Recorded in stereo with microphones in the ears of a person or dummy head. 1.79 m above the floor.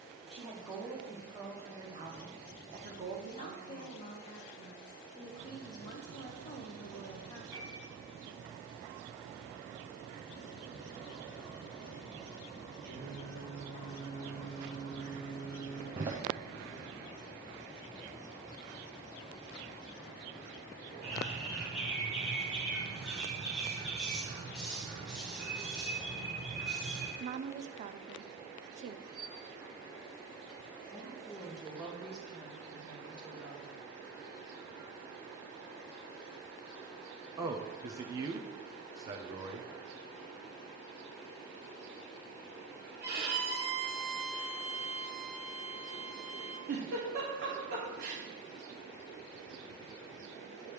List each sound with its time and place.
0.3 s a woman speaking: 5° right (ahead or behind), 2.0 m; by 4.0 s 65° right (ahead or behind), 1.7 m
3.3 s a woman speaking: 20° left (ahead or behind), 0.8 m
7.5 s a piano: 20° right (ahead or behind), 3.5 m
12.8 s singing: 20° right (ahead or behind), 3.5 m
16.0 s a door slam: 15° right (ahead or behind), 0.5 m
21.0 s a bird: centre (ahead or behind), 2.5 m
27.2 s a woman speaking: 40° right (ahead or behind), 0.5 m
29.1 s a squeak: 50° right (ahead or behind), 3.5 m
30.9 s a woman speaking: 10° right (ahead or behind), 2.5 m
37.4 s a man speaking: 25° right (ahead or behind), 0.6 m
43.0 s a violin: 20° right (ahead or behind), 1.3 m
46.7 s a giggle: 55° right (ahead or behind), 2.0 m